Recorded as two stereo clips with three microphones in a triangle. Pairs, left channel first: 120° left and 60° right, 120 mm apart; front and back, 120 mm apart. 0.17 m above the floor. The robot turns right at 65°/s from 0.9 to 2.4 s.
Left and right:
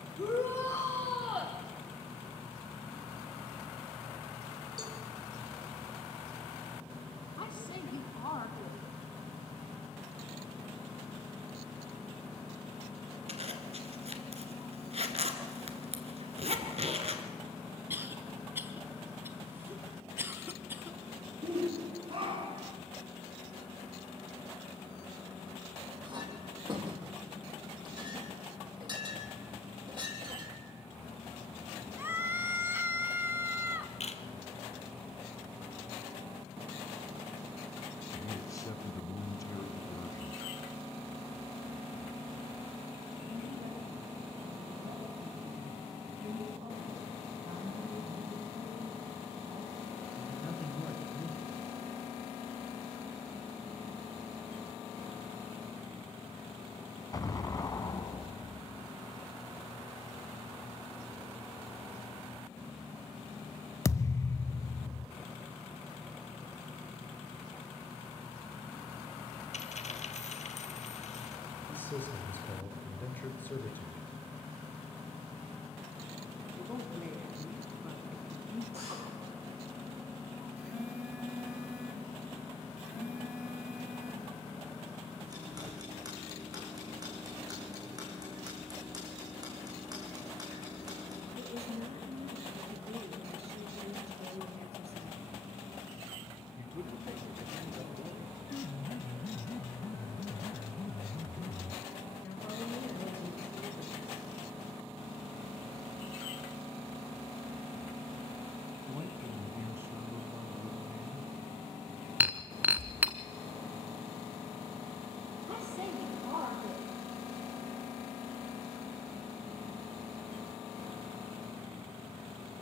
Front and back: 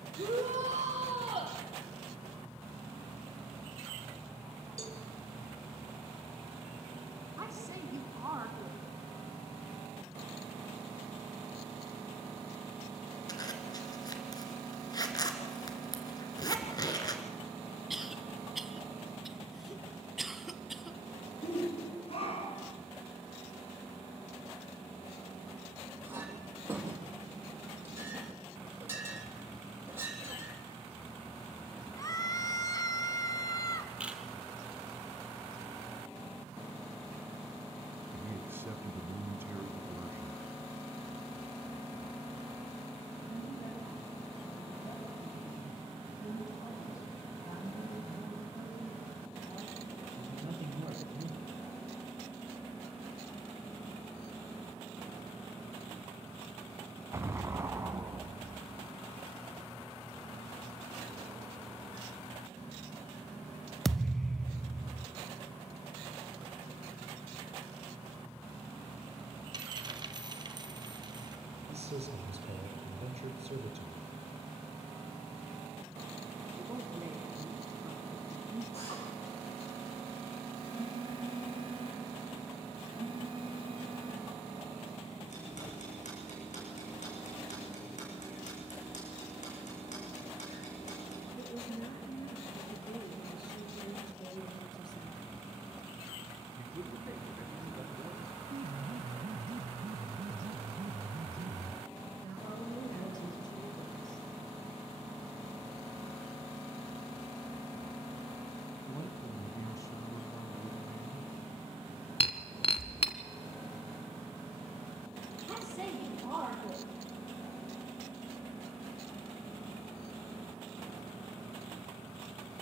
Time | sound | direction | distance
0.2 | a shout | 170° right | 5.5 m
4.8 | a cowbell | 15° right | 2 m
7.4 | a woman speaking | 130° left | 2 m
13.3 | a zipper | 50° right | 1.9 m
17.9 | a cough | 95° right | 1.1 m
21.4 | a shout | 25° right | 2.5 m
26.0 | a clink | 110° right | 3.5 m
32.0 | a scream | 10° right | 1.2 m
34.0 | a camera shutter | 100° left | 1.5 m
38.1 | a man speaking | 130° left | 1.1 m
43.2 | a woman speaking | 60° right | 7 m
50.1 | a man speaking | 145° right | 2 m
57.1 | an explosion | 135° left | 1.0 m
63.9 | a thud | 85° left | 0.5 m
69.5 | a dropped coin | 130° left | 1.2 m
71.7 | a man speaking | 170° right | 2.5 m
76.6 | a woman speaking | 135° right | 1.8 m
78.7 | a drill | 30° right | 8 m
80.6 | a phone buzzing | 135° right | 3 m
85.2 | ticking | 5° right | 5.5 m
91.4 | a woman speaking | 50° right | 2.5 m
96.6 | a man speaking | 115° right | 2.5 m
98.5 | a piano | straight behind | 0.7 m
102.2 | a woman speaking | 50° left | 4.5 m
108.9 | a man speaking | 15° right | 1.1 m
112.2 | breaking glass | 15° left | 0.9 m
115.5 | a woman speaking | 90° right | 5.5 m